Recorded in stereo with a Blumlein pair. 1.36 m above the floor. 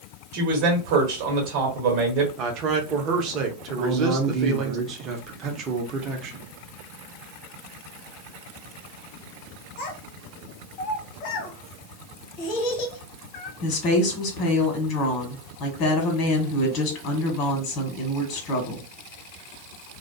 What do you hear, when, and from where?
0.3 s a man speaking: 45° right, 1.0 m
2.4 s a man speaking: 35° right, 0.7 m
3.8 s a man speaking: 30° right, 0.7 m
9.8 s a child speaking: 45° left, 1.0 m
13.6 s a woman speaking: 40° left, 1.2 m